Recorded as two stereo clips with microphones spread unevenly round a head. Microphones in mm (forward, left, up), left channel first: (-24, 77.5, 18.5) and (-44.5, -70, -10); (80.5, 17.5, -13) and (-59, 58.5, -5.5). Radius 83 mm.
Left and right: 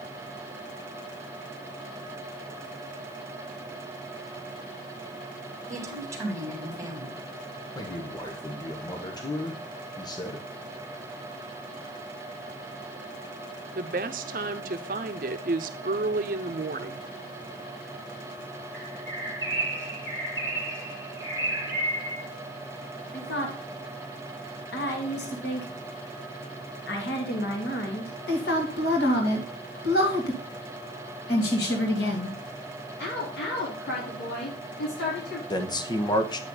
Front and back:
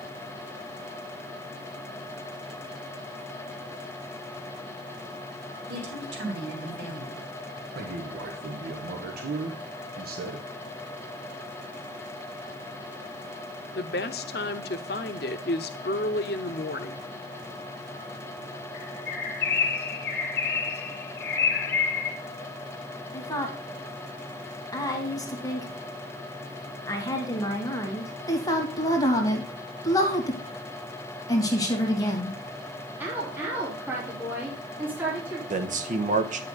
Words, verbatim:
The attempt terminated in failure. I gave wife would be a mother to her, he said. The best time to find it is early in the morning. I thought... I used to think... I had it in my mind. They found blood on it. Blood! And she shivered again. Ow, ow, cried the boy, and started to... Thence he marched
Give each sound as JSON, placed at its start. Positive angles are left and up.
{"t": 5.7, "sound": "a woman speaking", "azimuth_deg": -170, "distance_m": 3.0}
{"t": 7.8, "sound": "a man speaking", "azimuth_deg": 145, "distance_m": 1.4}
{"t": 13.8, "sound": "a woman speaking", "azimuth_deg": -50, "distance_m": 0.6}
{"t": 18.7, "sound": "a bird", "azimuth_deg": -15, "distance_m": 1.6}
{"t": 23.1, "sound": "a woman speaking", "azimuth_deg": 50, "distance_m": 1.8}
{"t": 28.3, "sound": "a woman speaking", "azimuth_deg": 50, "distance_m": 2.5}
{"t": 33.0, "sound": "a woman speaking", "azimuth_deg": 85, "distance_m": 3.5}
{"t": 35.5, "sound": "a man speaking", "azimuth_deg": 140, "distance_m": 1.2}